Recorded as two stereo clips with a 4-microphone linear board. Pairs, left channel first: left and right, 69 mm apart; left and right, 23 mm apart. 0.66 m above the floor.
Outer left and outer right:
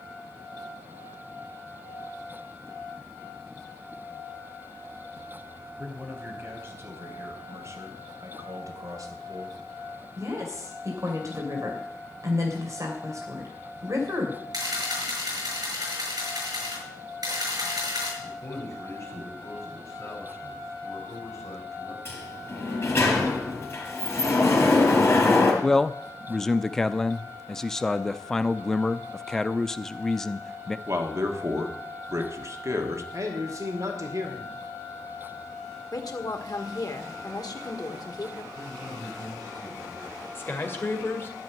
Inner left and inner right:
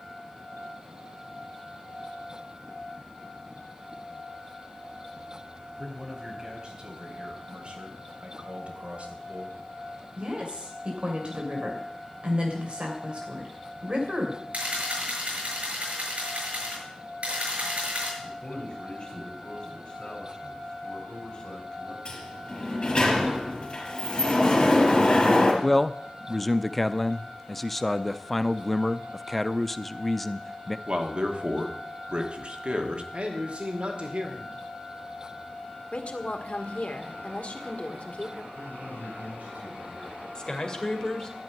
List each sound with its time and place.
5.8 s a man speaking: 30° right (ahead or behind), 3.5 m; by 10.1 s 70° right (ahead or behind), 2.5 m
10.2 s a woman speaking: 50° right (ahead or behind), 3 m
14.5 s a camera shutter: 65° right (ahead or behind), 6.5 m
18.2 s a man speaking: 45° left (ahead or behind), 4 m
22.1 s a sliding door: 35° left (ahead or behind), 5 m
25.6 s a man speaking: 5° left (ahead or behind), 0.5 m
30.9 s a man speaking: 45° right (ahead or behind), 1.5 m
33.1 s a man speaking: 55° right (ahead or behind), 2.0 m
35.9 s a woman speaking: 65° left (ahead or behind), 1.7 m
38.5 s a man speaking: 75° right (ahead or behind), 6.5 m
40.4 s a man speaking: 30° left (ahead or behind), 2 m